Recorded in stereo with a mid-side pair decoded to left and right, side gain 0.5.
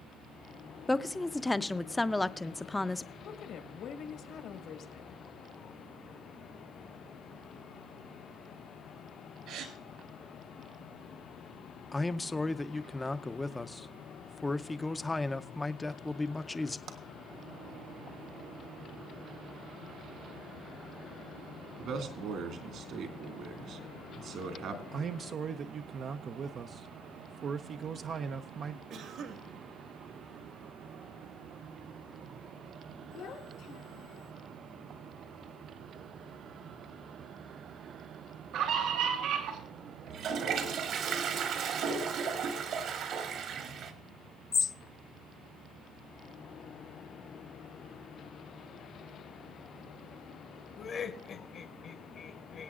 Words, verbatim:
Focusing his attention with some reluctance upon this... Look at him, waving his hat over his head. I am sorry that you cannot go with us, for if he goes high enough, my death will be much easier. The best lawyers in the state were Whigs, and so it happened. I am sorry that you cannot go with us, for if he goes high enough, my...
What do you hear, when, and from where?
0.9 s a woman speaking: 15° left, 0.6 m
3.2 s a woman speaking: 65° left, 1.6 m
9.5 s a gasp: 65° right, 3.5 m
11.9 s a man speaking: 20° left, 0.6 m
16.9 s a clap: 65° right, 1.6 m
21.8 s a man speaking: 60° right, 2.5 m
24.9 s a man speaking: 50° right, 0.6 m
28.9 s a cough: 65° right, 1.8 m
33.1 s a child speaking: 70° left, 2 m
38.5 s a scream: 70° right, 3 m
40.1 s a toilet flushing: 65° right, 2 m
44.5 s a bird: 40° left, 0.6 m
50.8 s laughter: 60° left, 1.4 m